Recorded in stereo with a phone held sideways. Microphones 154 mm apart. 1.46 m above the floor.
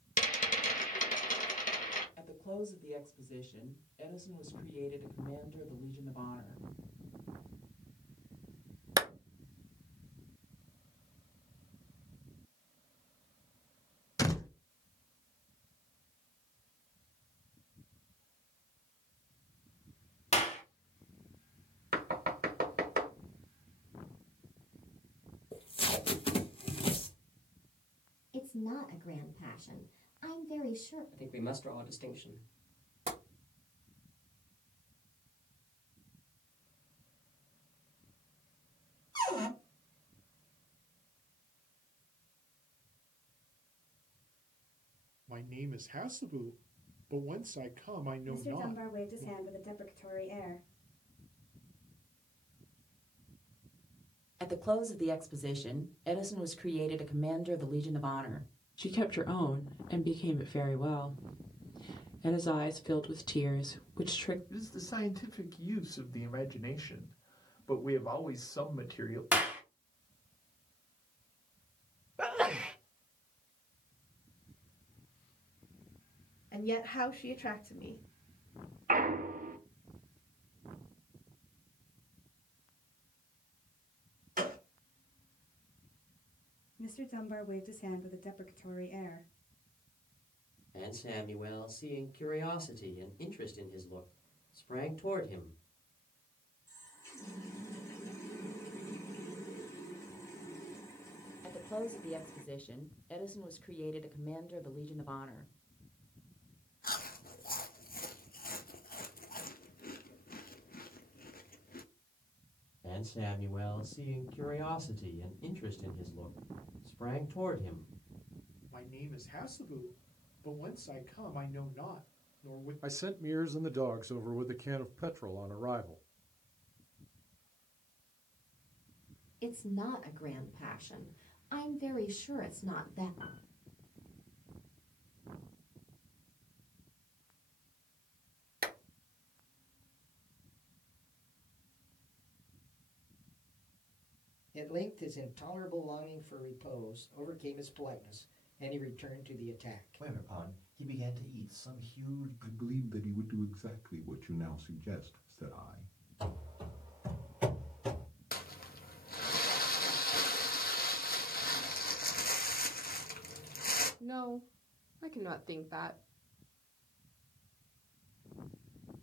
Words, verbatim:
At the close of the exposition, Edison was created a Commander of the Legion of Honor. It's not a grand passion. I'm very sure. I think we must draw a distinction. My name is Hassebu, but whence I come I know Mister not. Mister Dunbar waved his hand with a deprecatory air. At the close of the exposition, Edison was created a Commander of the Legion of Honor. She kept her own, and became it very well. And his eyes filled with tears, which tricked... It is the scientific use of the imagination, but we have always some material... And yet how she attracted me. Mister Dunbar waved his hand with a deprecatory air. And Samuel, seeing curiosity and interest in his look, sprang toward him. At the close of the exposition, Edison was created a Commander of the Legion of Honor. And Samuel, seeing curiosity and interest in his look, sprang toward him. My name is Hassebu, but whence I come I know not, nor with... I sent Mears and the dogs over with a can of petrol on arrival. It's not a grand passion. I'm very sure it's not that. At length his intolerable longing for repose overcame his politeness, and he returned to the attack. Whereupon he began to eat some huge... I believe that he would do exactly what you now suggest, said I. No, I cannot think that.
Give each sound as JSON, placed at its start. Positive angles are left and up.
{"t": 0.2, "sound": "a rattle", "side_deg": 55, "distance_m": 1.2}
{"t": 2.2, "sound": "a woman speaking", "side_deg": 55, "distance_m": 2.0}
{"t": 9.0, "sound": "a clap", "side_deg": -25, "distance_m": 0.6}
{"t": 14.2, "sound": "a door slam", "side_deg": 25, "distance_m": 0.7}
{"t": 20.3, "sound": "a clap", "side_deg": 45, "distance_m": 1.4}
{"t": 21.9, "sound": "knocking", "side_deg": -85, "distance_m": 1.4}
{"t": 25.5, "sound": "tape being pulled", "side_deg": 35, "distance_m": 0.7}
{"t": 28.3, "sound": "a woman speaking", "side_deg": 55, "distance_m": 2.0}
{"t": 31.1, "sound": "a man speaking", "side_deg": 80, "distance_m": 1.7}
{"t": 33.1, "sound": "tapping", "side_deg": -45, "distance_m": 1.7}
{"t": 39.1, "sound": "a cupboard door", "side_deg": 30, "distance_m": 1.5}
{"t": 45.3, "sound": "a man speaking", "side_deg": -60, "distance_m": 0.6}
{"t": 48.3, "sound": "a woman speaking", "side_deg": 75, "distance_m": 1.3}
{"t": 54.4, "sound": "a woman speaking", "side_deg": 0, "distance_m": 1.2}
{"t": 58.8, "sound": "a woman speaking", "side_deg": 25, "distance_m": 0.5}
{"t": 64.5, "sound": "a man speaking", "side_deg": 25, "distance_m": 1.1}
{"t": 69.3, "sound": "a clap", "side_deg": -10, "distance_m": 1.3}
{"t": 72.2, "sound": "a sneeze", "side_deg": -5, "distance_m": 0.6}
{"t": 76.5, "sound": "a woman speaking", "side_deg": 75, "distance_m": 1.3}
{"t": 78.9, "sound": "a clunk", "side_deg": -60, "distance_m": 0.5}
{"t": 84.4, "sound": "a gunshot", "side_deg": -65, "distance_m": 1.5}
{"t": 86.8, "sound": "a woman speaking", "side_deg": 60, "distance_m": 1.2}
{"t": 90.7, "sound": "a man speaking", "side_deg": 75, "distance_m": 1.4}
{"t": 96.7, "sound": "a running tap", "side_deg": 20, "distance_m": 1.7}
{"t": 101.4, "sound": "a woman speaking", "side_deg": 10, "distance_m": 0.6}
{"t": 106.8, "sound": "chewing", "side_deg": 70, "distance_m": 0.5}
{"t": 112.8, "sound": "a man speaking", "side_deg": 40, "distance_m": 1.2}
{"t": 118.7, "sound": "a man speaking", "side_deg": 80, "distance_m": 1.3}
{"t": 122.8, "sound": "a man speaking", "side_deg": -20, "distance_m": 0.5}
{"t": 129.4, "sound": "a woman speaking", "side_deg": 60, "distance_m": 1.5}
{"t": 133.2, "sound": "a piano", "side_deg": 55, "distance_m": 1.7}
{"t": 138.6, "sound": "a clap", "side_deg": -75, "distance_m": 0.9}
{"t": 144.5, "sound": "a man speaking", "side_deg": 55, "distance_m": 1.5}
{"t": 150.0, "sound": "a man speaking", "side_deg": -25, "distance_m": 1.8}
{"t": 152.4, "sound": "a man speaking", "side_deg": -15, "distance_m": 1.0}
{"t": 156.2, "sound": "running footsteps", "side_deg": -35, "distance_m": 1.9}
{"t": 158.3, "sound": "crumpling", "side_deg": 75, "distance_m": 0.8}
{"t": 164.0, "sound": "a woman speaking", "side_deg": -25, "distance_m": 0.5}